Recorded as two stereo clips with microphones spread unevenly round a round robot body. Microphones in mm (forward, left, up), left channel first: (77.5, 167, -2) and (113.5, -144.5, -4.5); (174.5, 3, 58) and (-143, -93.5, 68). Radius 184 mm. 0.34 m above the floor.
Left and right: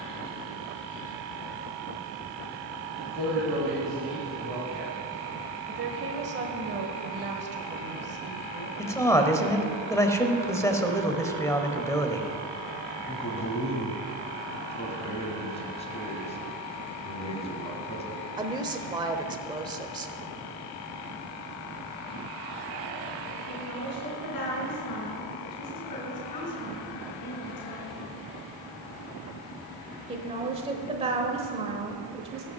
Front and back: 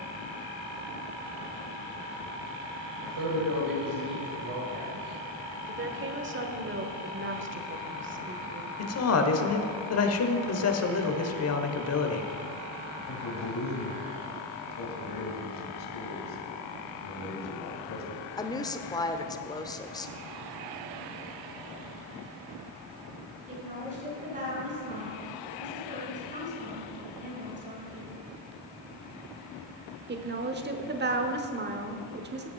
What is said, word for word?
It's odd, isn't it, that I should possess a little histrionic ability. A new supply of explosives. Acknowledgement of the valid response is deferred to counsel for a few minutes after. He acknowledged it with a bow and a smile, which Miss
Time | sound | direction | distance
3.0 | a man speaking | 175° right | 1.6 m
5.7 | a woman speaking | 125° right | 1.2 m
8.8 | a man speaking | 20° left | 1.3 m
13.1 | a man speaking | 30° left | 2.5 m
18.4 | a woman speaking | 35° right | 0.8 m
23.5 | a woman speaking | 130° left | 3.5 m
30.1 | a woman speaking | 140° right | 1.1 m